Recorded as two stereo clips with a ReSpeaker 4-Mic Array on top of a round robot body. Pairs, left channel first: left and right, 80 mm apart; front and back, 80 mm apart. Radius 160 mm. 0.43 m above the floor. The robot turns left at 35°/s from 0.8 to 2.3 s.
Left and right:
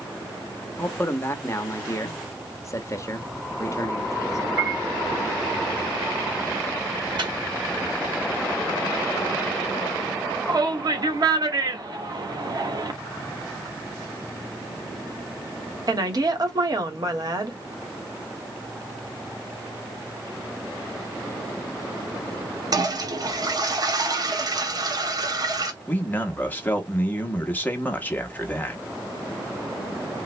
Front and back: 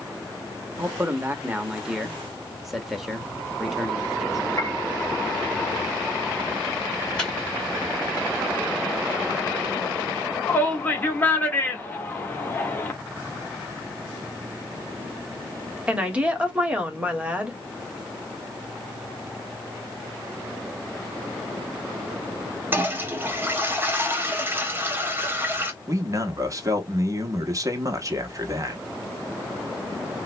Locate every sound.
0.8 s a man speaking: 145° left, 1.1 m; by 4.4 s 95° left, 1.1 m
4.6 s a piano: 80° right, 2 m
7.2 s a microwave: 80° right, 2.5 m
10.5 s a shout: 65° right, 1.3 m
15.9 s a woman speaking: 105° right, 1.4 m
22.7 s a toilet flushing: 120° right, 1.2 m
25.9 s a man speaking: 150° left, 1.2 m